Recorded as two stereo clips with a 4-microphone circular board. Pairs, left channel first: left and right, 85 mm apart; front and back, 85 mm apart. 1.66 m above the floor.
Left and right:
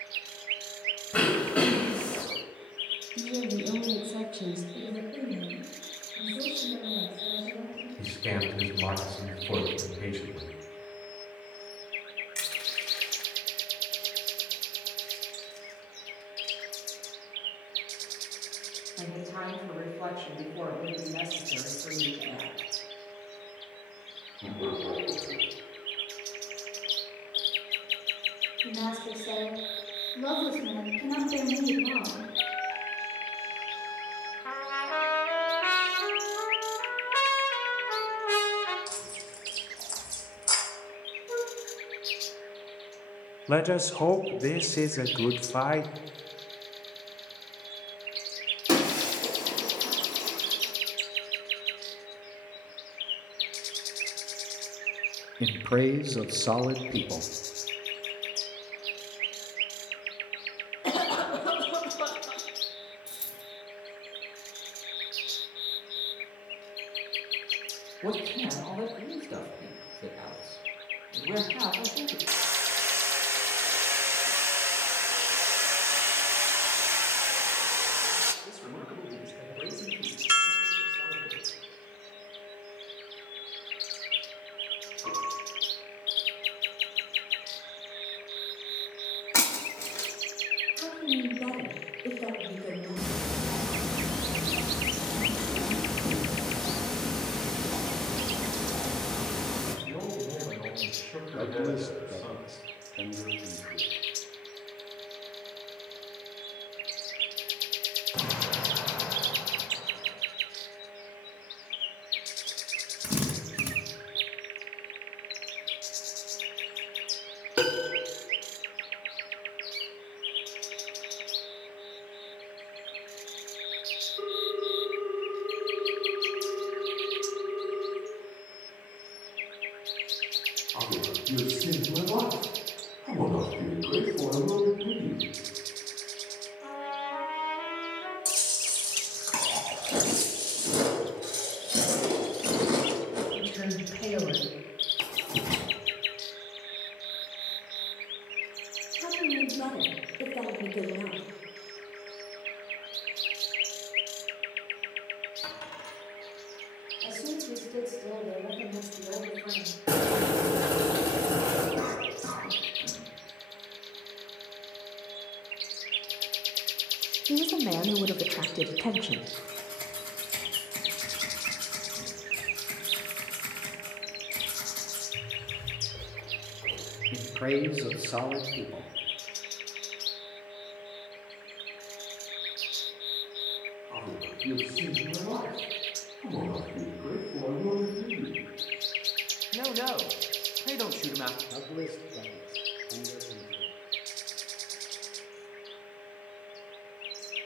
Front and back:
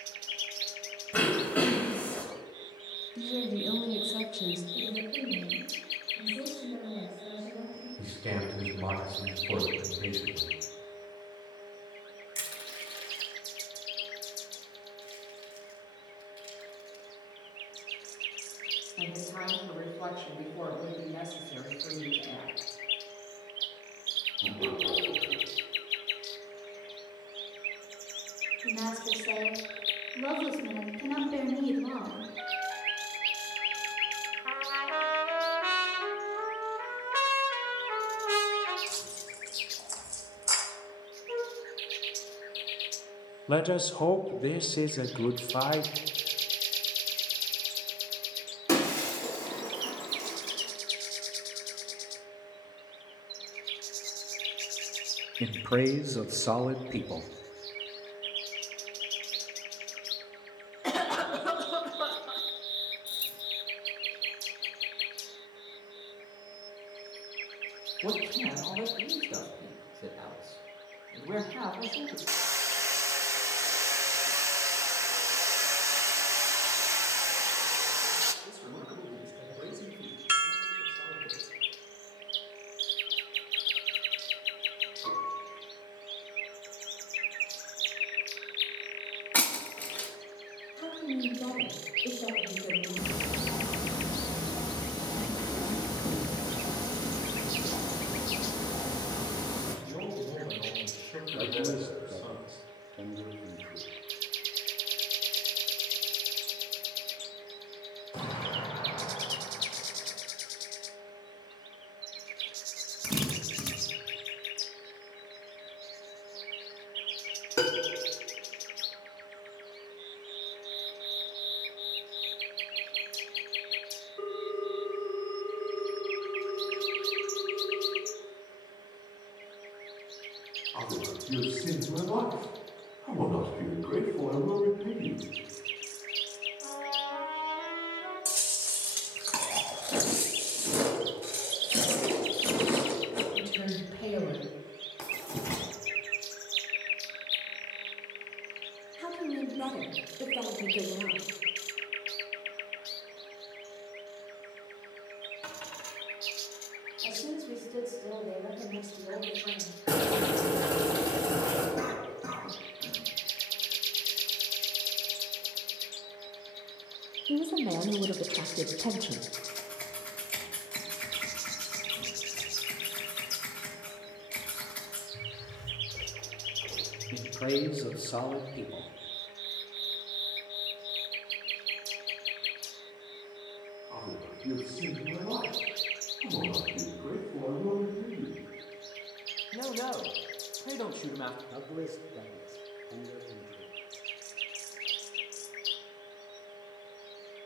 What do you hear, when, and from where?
1.1 s throat clearing: 40° left, 1.5 m
3.1 s a woman speaking: 95° right, 1.3 m
4.7 s a woman speaking: 55° right, 3.5 m
8.0 s a man speaking: 175° left, 2.5 m
12.3 s crushing: 170° left, 2.5 m
19.0 s a woman speaking: 40° right, 1.9 m
24.4 s laughter: 90° right, 4 m
28.6 s a woman speaking: 95° left, 1.4 m
32.4 s a trumpet: 110° left, 1.9 m
34.5 s a trumpet: 135° left, 1.0 m
38.9 s tearing paper: 125° left, 1.4 m
41.3 s a flute: 60° right, 1.5 m
43.5 s a man speaking: 25° left, 0.5 m
48.7 s breaking glass: 50° right, 2.5 m
55.4 s a man speaking: 125° right, 0.5 m
60.8 s a cough: 90° left, 1.0 m
63.1 s a dropped coin: 170° right, 3 m
68.0 s a man speaking: 135° right, 1.4 m
72.3 s hammering: 140° right, 0.5 m
78.4 s a man speaking: 175° right, 2 m
80.3 s a chime: 135° right, 1.4 m
85.0 s a piano: 50° right, 3.5 m
89.3 s breaking glass: 60° left, 1.2 m
90.8 s a woman speaking: 20° left, 3 m
93.0 s ticking: 5° left, 1.3 m
99.8 s a man speaking: 20° left, 3.5 m
101.3 s a man speaking: 175° left, 1.0 m
108.1 s an explosion: 5° right, 2.5 m
113.0 s a drill: 100° right, 1.1 m
117.6 s a piano: 30° right, 1.5 m
124.2 s a ringtone: 30° right, 0.9 m
130.7 s a man speaking: 75° right, 4 m
136.6 s a trumpet: 15° left, 3 m
138.2 s chewing: 115° right, 1.7 m
143.3 s a woman speaking: 15° left, 3 m
145.0 s writing: 50° right, 2 m
149.0 s a woman speaking: 90° left, 1.5 m
155.4 s a dropped coin: 65° left, 2.5 m
157.0 s a woman speaking: 120° right, 4.5 m
159.9 s boiling: 135° right, 3 m
161.8 s a cough: 130° right, 3.5 m
167.3 s a woman speaking: straight behind, 0.6 m
169.3 s scissors: 75° right, 1.7 m
175.1 s a zipper: 85° left, 2.5 m
177.1 s a man speaking: 20° right, 1.0 m
183.9 s a man speaking: 130° right, 3 m
189.5 s a man speaking: 10° right, 0.8 m
191.5 s a man speaking: 125° left, 1.0 m